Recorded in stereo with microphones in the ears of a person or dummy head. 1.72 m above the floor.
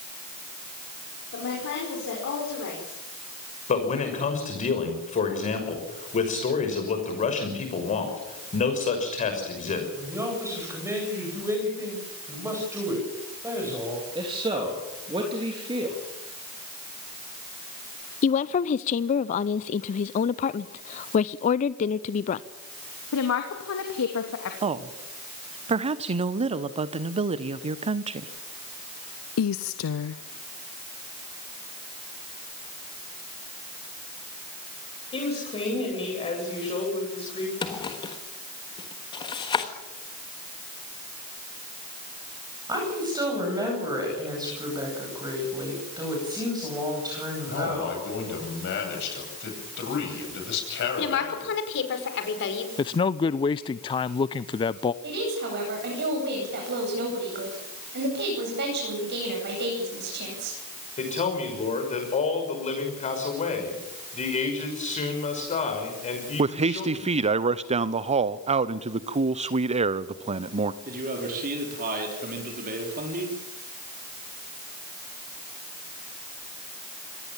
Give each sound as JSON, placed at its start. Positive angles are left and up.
{"t": 1.3, "sound": "a woman speaking", "side_deg": 65, "distance_m": 6.0}
{"t": 3.7, "sound": "a man speaking", "side_deg": 40, "distance_m": 5.5}
{"t": 9.9, "sound": "a man speaking", "side_deg": -15, "distance_m": 9.5}
{"t": 14.2, "sound": "a man speaking", "side_deg": -25, "distance_m": 3.0}
{"t": 18.2, "sound": "a woman speaking", "side_deg": 35, "distance_m": 0.6}
{"t": 23.1, "sound": "a woman speaking", "side_deg": 75, "distance_m": 2.5}
{"t": 24.6, "sound": "a woman speaking", "side_deg": -30, "distance_m": 0.8}
{"t": 29.4, "sound": "a woman speaking", "side_deg": 75, "distance_m": 0.7}
{"t": 35.1, "sound": "a woman speaking", "side_deg": 30, "distance_m": 9.5}
{"t": 37.6, "sound": "a drawer", "side_deg": 20, "distance_m": 1.3}
{"t": 42.7, "sound": "a woman speaking", "side_deg": -20, "distance_m": 9.5}
{"t": 47.5, "sound": "a man speaking", "side_deg": 60, "distance_m": 9.5}
{"t": 51.0, "sound": "a woman speaking", "side_deg": 60, "distance_m": 5.0}
{"t": 52.8, "sound": "a man speaking", "side_deg": 25, "distance_m": 0.7}
{"t": 55.0, "sound": "a woman speaking", "side_deg": -55, "distance_m": 9.0}
{"t": 61.0, "sound": "a man speaking", "side_deg": 35, "distance_m": 6.0}
{"t": 66.4, "sound": "a man speaking", "side_deg": -35, "distance_m": 0.9}
{"t": 70.8, "sound": "a man speaking", "side_deg": -45, "distance_m": 4.0}